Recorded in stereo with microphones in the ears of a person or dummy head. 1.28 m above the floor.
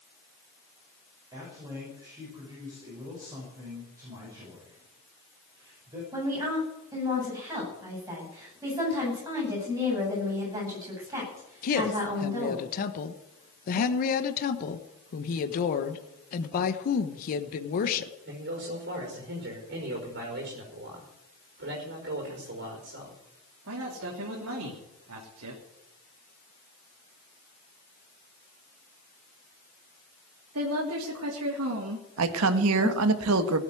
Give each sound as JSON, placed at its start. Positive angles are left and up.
{"t": 1.3, "sound": "a man speaking", "side_deg": -20, "distance_m": 6.0}
{"t": 6.1, "sound": "a woman speaking", "side_deg": -20, "distance_m": 8.5}
{"t": 11.6, "sound": "a woman speaking", "side_deg": 50, "distance_m": 1.3}
{"t": 18.2, "sound": "a man speaking", "side_deg": -50, "distance_m": 5.0}
{"t": 23.7, "sound": "a man speaking", "side_deg": -85, "distance_m": 3.0}
{"t": 30.6, "sound": "a woman speaking", "side_deg": -75, "distance_m": 2.0}
{"t": 32.2, "sound": "a woman speaking", "side_deg": -85, "distance_m": 1.3}